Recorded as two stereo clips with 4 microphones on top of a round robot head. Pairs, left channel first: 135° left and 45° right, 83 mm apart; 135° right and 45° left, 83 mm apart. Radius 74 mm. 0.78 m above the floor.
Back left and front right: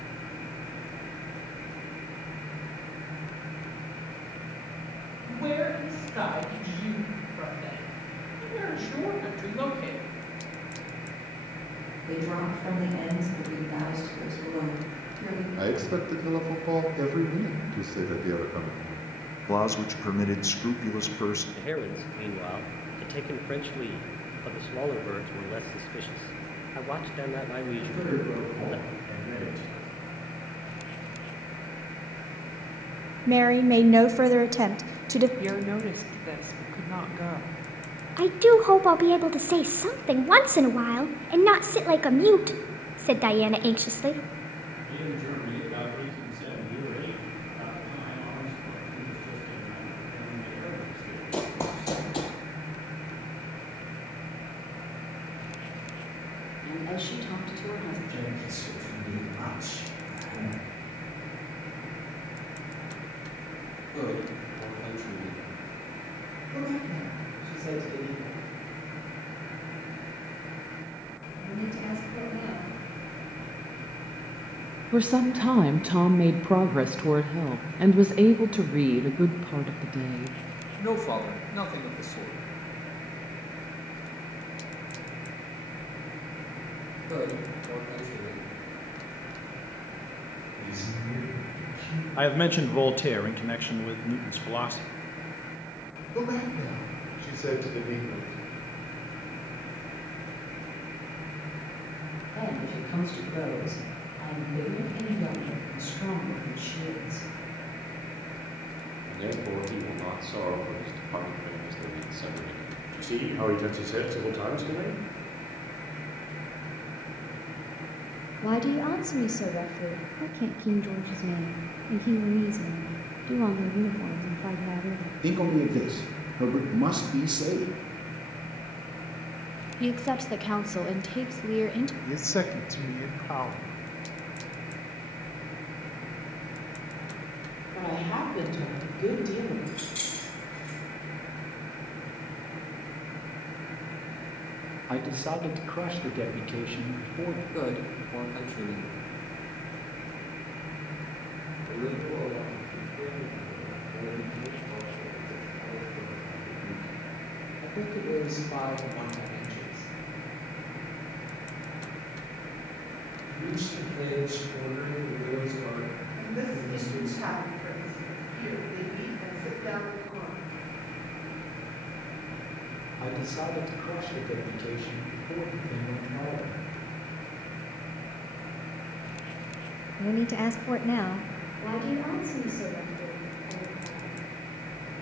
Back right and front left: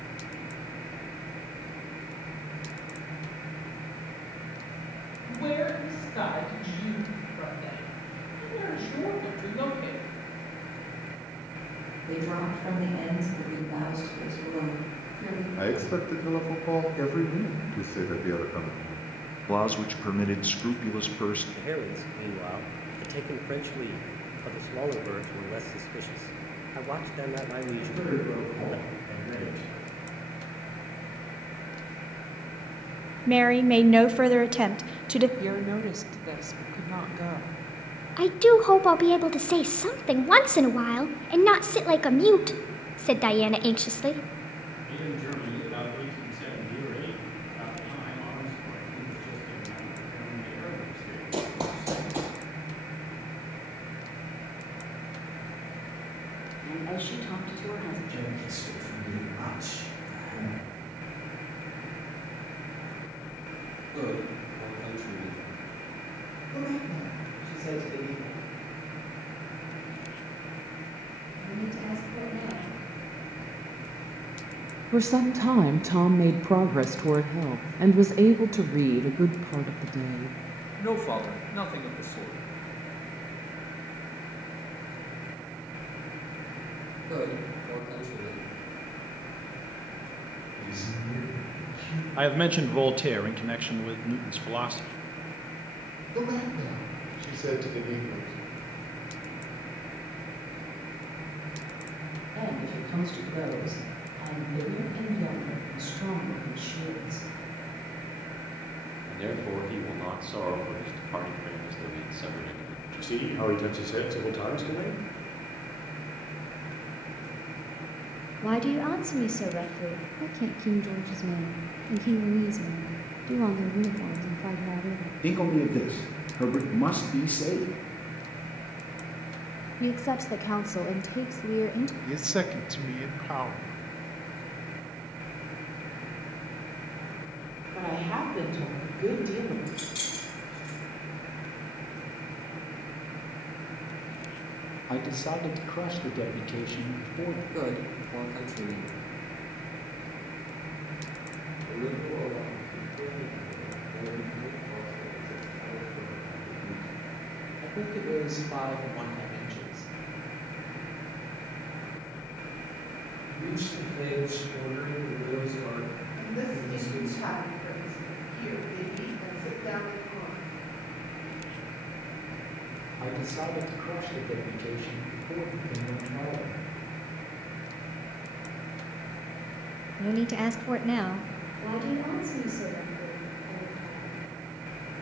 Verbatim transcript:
Where in the sky can you view from then? And where is your country located? They drop from the ends of the green boughs to those below, purely. I expect the colorful call every minute to say that they are coming. Laws which permitted scrupulous persons. The herons, meanwhile, had taken French leave, but the smaller birds were less suspicious. I watched them at my leisure. Took a broke home and read it to us. Mary made no further attempt to defend. Pierre noticed this, but could not go. I do hope I'll be able to say something once in a while, and not sit like a mute, said Diana anxiously. In Germany, about eighteen seventy or eighty, about the time Armstrong was just getting on preparing the airlift stage. And as she talked to her husband, Jack is really much for her. Good, our countrymen. Go back now, she said to the eagle. No need to ask for it now. For some time, Tom made progress toward health and was able to read a good part of the day. No, Father, nothing of the sort. Good, our countrymen. I have mentioned Voltaire in connection with Newton's philosophy. Go back now, she said to the Negroes. And if it comes to girls, I'm bigger and younger and stronger than she is. And therefore he will not sorrow for his departing friend as though he had severed any. Did you see how he touched his head several times tonight? Why do you answer me so roughly? Why can't King George's men and King Louis's men do on their uniforms and fight it out over? Think only of this. Herbert must be saved. He accepts the counsel and takes Lear into. He is second to me in power. But I have been told a good deal of it. I decided to crush the deputation before. Good, our countrymen. A liberal alliance is granted to her, and an attorney also is established for her private use. I think it was five and one half inches. He reached ahead, ordering the widow's garden. And this and is what happened, for instance. Here, they eat and sit down in arms. I decided to crush the deputation before the Penguin tried them. No need to ask for it now. Why do you answer me so roughly? I replied.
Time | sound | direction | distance
5.2 | a woman speaking | 95° right | 3 m
12.1 | a woman speaking | straight ahead | 6.5 m
15.6 | a man speaking | 75° right | 1.3 m
19.5 | a man speaking | 165° left | 0.8 m
21.6 | a man speaking | 75° left | 1.0 m
27.8 | a man speaking | 5° right | 5.5 m
33.3 | a woman speaking | 25° right | 0.5 m
35.4 | a woman speaking | 15° left | 0.8 m
38.2 | a woman speaking | 75° right | 0.5 m
44.9 | a man speaking | 45° right | 6.5 m
51.3 | running footsteps | 60° left | 1.0 m
56.6 | a woman speaking | 155° left | 2 m
58.1 | a man speaking | 5° left | 3 m
63.9 | a man speaking | 75° left | 4.5 m
66.5 | a man speaking | 90° right | 4.5 m
71.4 | a woman speaking | 75° left | 6.5 m
74.9 | a woman speaking | 20° left | 0.5 m
80.8 | a man speaking | 175° left | 1.3 m
87.1 | a man speaking | 15° left | 4 m
90.6 | a man speaking | 105° right | 3 m
92.2 | a man speaking | 100° left | 0.7 m
96.1 | a man speaking | 70° left | 2.5 m
102.3 | a woman speaking | 75° left | 4 m
109.1 | a man speaking | 30° right | 1.8 m
112.8 | a man speaking | 95° right | 2 m
118.4 | a woman speaking | 150° left | 1.0 m
120.2 | a woman speaking | 10° left | 0.6 m
125.2 | a man speaking | 65° right | 1.0 m
129.8 | a woman speaking | 150° right | 0.5 m
132.0 | a man speaking | 120° left | 0.8 m
137.8 | a woman speaking | 115° left | 2.5 m
139.7 | keys jangling | 155° right | 6 m
144.9 | a man speaking | 120° right | 1.3 m
147.5 | a man speaking | 75° left | 1.4 m
151.7 | a man speaking | 20° left | 3 m
157.6 | a woman speaking | 125° left | 3.5 m
163.3 | a man speaking | 5° right | 4 m
166.2 | a woman speaking | 105° right | 3.5 m
173.0 | a man speaking | 100° left | 3.5 m
180.0 | a woman speaking | 125° left | 0.6 m
181.6 | a woman speaking | 65° left | 3 m